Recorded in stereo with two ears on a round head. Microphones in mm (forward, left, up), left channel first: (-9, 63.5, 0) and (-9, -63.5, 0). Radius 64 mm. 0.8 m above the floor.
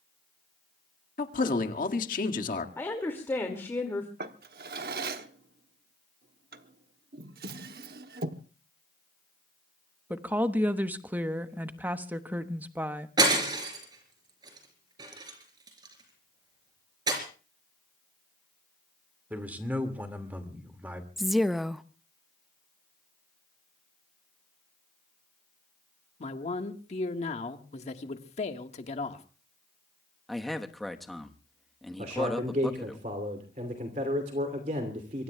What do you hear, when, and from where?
1.2 s a man speaking: 65° left (ahead or behind), 1.8 m
2.8 s a woman speaking: 20° left (ahead or behind), 2.5 m
4.2 s a drawer: 70° right (ahead or behind), 1.0 m
10.1 s a woman speaking: 15° right (ahead or behind), 1.0 m
13.2 s breaking glass: 30° right (ahead or behind), 4 m
19.3 s a man speaking: 10° right (ahead or behind), 2 m
21.2 s a woman speaking: centre (ahead or behind), 0.6 m
26.2 s a man speaking: 50° left (ahead or behind), 1.6 m
30.3 s a man speaking: centre (ahead or behind), 1.1 m
32.0 s a man speaking: 50° right (ahead or behind), 2.5 m